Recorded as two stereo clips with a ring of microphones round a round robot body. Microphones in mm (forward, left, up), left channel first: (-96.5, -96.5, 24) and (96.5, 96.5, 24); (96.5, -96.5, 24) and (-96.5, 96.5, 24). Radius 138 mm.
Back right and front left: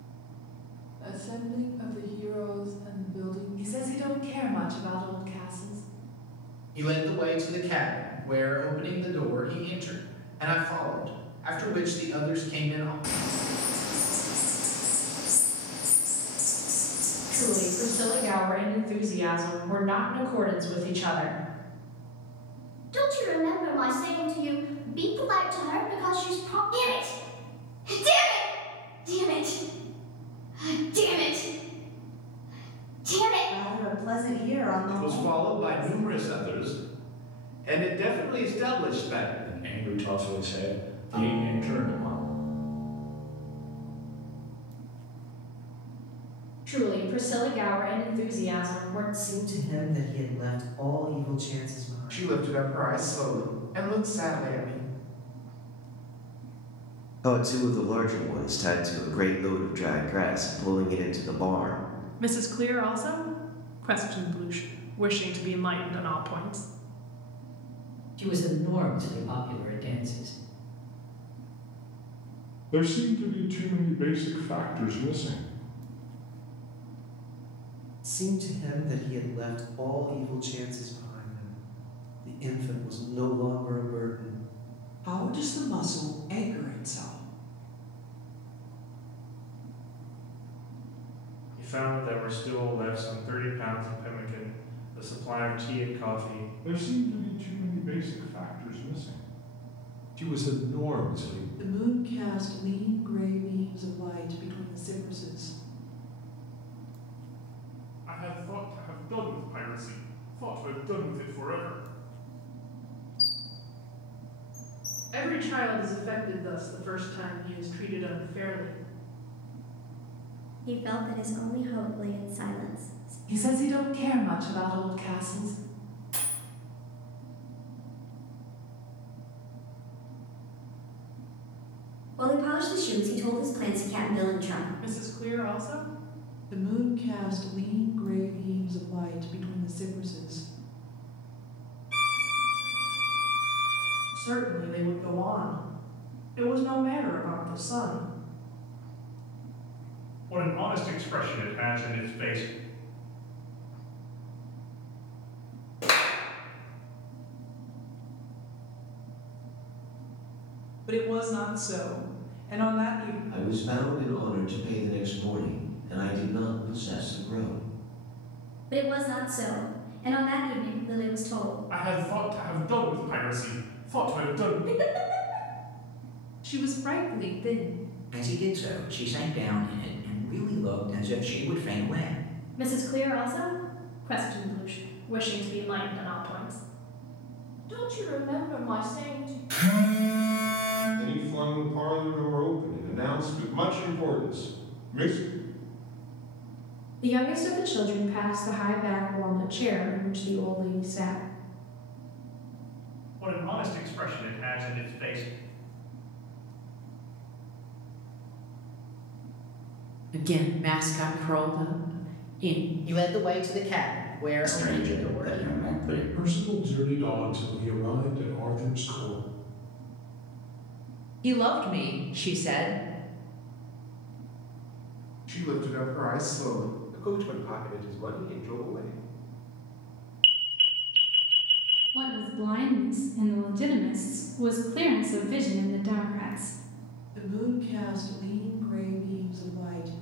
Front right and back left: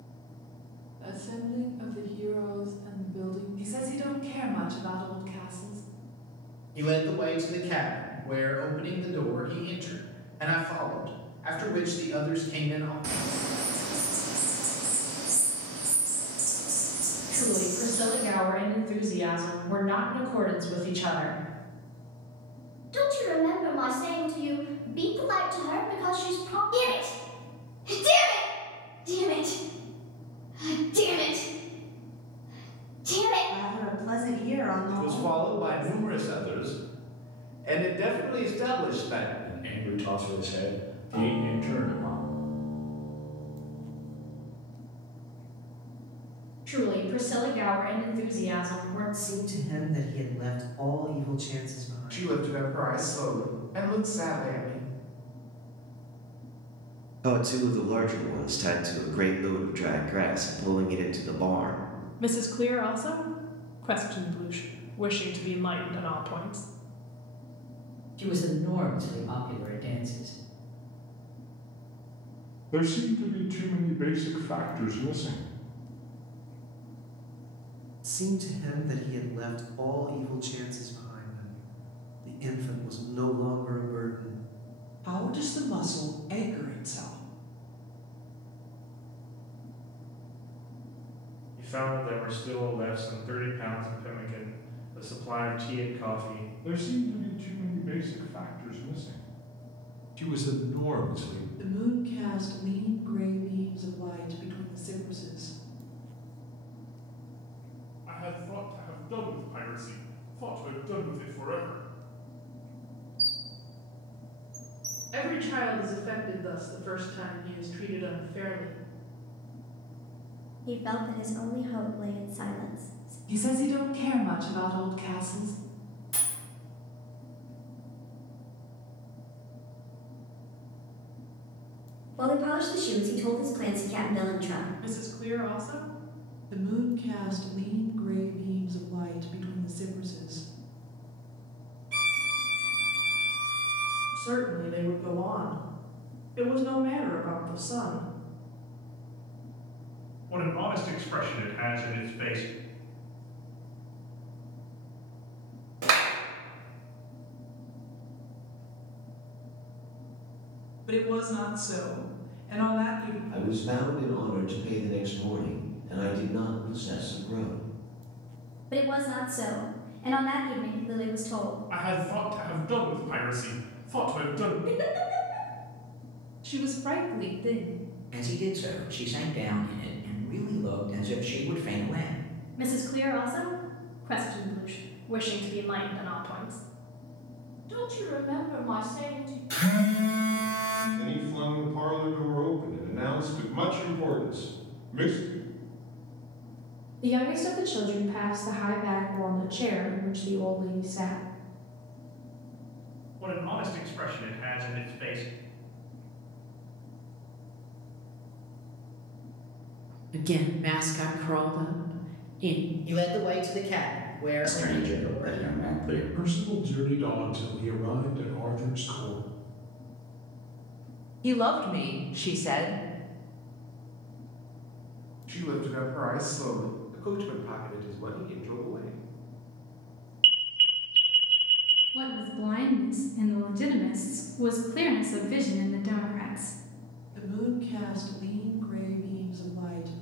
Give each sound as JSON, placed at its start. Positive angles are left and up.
{"t": 1.0, "sound": "a woman speaking", "azimuth_deg": 100, "distance_m": 0.7}
{"t": 3.6, "sound": "a woman speaking", "azimuth_deg": 90, "distance_m": 0.9}
{"t": 6.8, "sound": "a man speaking", "azimuth_deg": 35, "distance_m": 1.6}
{"t": 13.0, "sound": "a bird", "azimuth_deg": -170, "distance_m": 0.8}
{"t": 17.3, "sound": "a woman speaking", "azimuth_deg": 5, "distance_m": 1.8}
{"t": 22.9, "sound": "a woman speaking", "azimuth_deg": 5, "distance_m": 1.7}
{"t": 26.7, "sound": "a shout", "azimuth_deg": 30, "distance_m": 1.2}
{"t": 33.5, "sound": "a woman speaking", "azimuth_deg": -100, "distance_m": 0.8}
{"t": 34.9, "sound": "a man speaking", "azimuth_deg": 60, "distance_m": 1.1}
{"t": 39.4, "sound": "a man speaking", "azimuth_deg": 5, "distance_m": 1.9}
{"t": 41.1, "sound": "a guitar", "azimuth_deg": 15, "distance_m": 1.2}
{"t": 46.7, "sound": "a woman speaking", "azimuth_deg": -85, "distance_m": 0.9}
{"t": 49.1, "sound": "a man speaking", "azimuth_deg": 45, "distance_m": 1.9}
{"t": 52.1, "sound": "a man speaking", "azimuth_deg": 40, "distance_m": 1.8}
{"t": 57.2, "sound": "a man speaking", "azimuth_deg": 155, "distance_m": 0.5}
{"t": 62.2, "sound": "a woman speaking", "azimuth_deg": 20, "distance_m": 0.5}
{"t": 68.2, "sound": "a man speaking", "azimuth_deg": 35, "distance_m": 1.6}
{"t": 72.7, "sound": "a man speaking", "azimuth_deg": -105, "distance_m": 0.7}
{"t": 78.0, "sound": "a man speaking", "azimuth_deg": 110, "distance_m": 0.7}
{"t": 85.0, "sound": "a woman speaking", "azimuth_deg": -85, "distance_m": 0.6}
{"t": 91.6, "sound": "a man speaking", "azimuth_deg": -130, "distance_m": 0.7}
{"t": 96.6, "sound": "a man speaking", "azimuth_deg": 10, "distance_m": 1.0}
{"t": 100.2, "sound": "a man speaking", "azimuth_deg": -30, "distance_m": 0.7}
{"t": 101.6, "sound": "a woman speaking", "azimuth_deg": -105, "distance_m": 1.0}
{"t": 108.1, "sound": "a man speaking", "azimuth_deg": 10, "distance_m": 0.7}
{"t": 113.2, "sound": "a squeak", "azimuth_deg": 170, "distance_m": 1.1}
{"t": 115.1, "sound": "a woman speaking", "azimuth_deg": 70, "distance_m": 0.8}
{"t": 120.7, "sound": "a woman speaking", "azimuth_deg": 25, "distance_m": 0.6}
{"t": 123.3, "sound": "a woman speaking", "azimuth_deg": 25, "distance_m": 1.4}
{"t": 126.1, "sound": "a dropped coin", "azimuth_deg": 45, "distance_m": 1.9}
{"t": 132.2, "sound": "a woman speaking", "azimuth_deg": 40, "distance_m": 1.6}
{"t": 134.8, "sound": "a woman speaking", "azimuth_deg": 100, "distance_m": 0.8}
{"t": 136.5, "sound": "a woman speaking", "azimuth_deg": 140, "distance_m": 0.7}
{"t": 141.9, "sound": "a violin", "azimuth_deg": 140, "distance_m": 0.6}
{"t": 144.2, "sound": "a woman speaking", "azimuth_deg": 50, "distance_m": 1.7}
{"t": 150.3, "sound": "a man speaking", "azimuth_deg": -85, "distance_m": 1.3}
{"t": 155.8, "sound": "a clap", "azimuth_deg": 155, "distance_m": 0.8}
{"t": 160.9, "sound": "a woman speaking", "azimuth_deg": -30, "distance_m": 1.2}
{"t": 163.3, "sound": "a man speaking", "azimuth_deg": 55, "distance_m": 1.4}
{"t": 168.7, "sound": "a woman speaking", "azimuth_deg": 35, "distance_m": 0.6}
{"t": 171.7, "sound": "a man speaking", "azimuth_deg": 85, "distance_m": 1.1}
{"t": 174.7, "sound": "a giggle", "azimuth_deg": 5, "distance_m": 1.5}
{"t": 176.4, "sound": "a woman speaking", "azimuth_deg": -160, "distance_m": 0.6}
{"t": 178.1, "sound": "a man speaking", "azimuth_deg": 80, "distance_m": 0.8}
{"t": 182.6, "sound": "a woman speaking", "azimuth_deg": -80, "distance_m": 0.7}
{"t": 187.7, "sound": "a woman speaking", "azimuth_deg": -50, "distance_m": 0.6}
{"t": 189.5, "sound": "a phone buzzing", "azimuth_deg": 35, "distance_m": 1.4}
{"t": 190.9, "sound": "a man speaking", "azimuth_deg": 50, "distance_m": 1.6}
{"t": 197.0, "sound": "a woman speaking", "azimuth_deg": -155, "distance_m": 1.0}
{"t": 203.2, "sound": "a man speaking", "azimuth_deg": 50, "distance_m": 1.9}
{"t": 210.1, "sound": "a woman speaking", "azimuth_deg": 90, "distance_m": 0.6}
{"t": 212.9, "sound": "a man speaking", "azimuth_deg": -50, "distance_m": 0.7}
{"t": 214.4, "sound": "a man speaking", "azimuth_deg": -75, "distance_m": 0.9}
{"t": 216.1, "sound": "a man speaking", "azimuth_deg": 40, "distance_m": 1.7}
{"t": 221.2, "sound": "a woman speaking", "azimuth_deg": 25, "distance_m": 0.5}
{"t": 225.3, "sound": "a man speaking", "azimuth_deg": -145, "distance_m": 0.8}
{"t": 226.9, "sound": "a man speaking", "azimuth_deg": -60, "distance_m": 1.0}
{"t": 230.2, "sound": "an alarm", "azimuth_deg": 80, "distance_m": 0.6}
{"t": 231.9, "sound": "a woman speaking", "azimuth_deg": -10, "distance_m": 0.5}
{"t": 237.2, "sound": "a woman speaking", "azimuth_deg": -10, "distance_m": 1.4}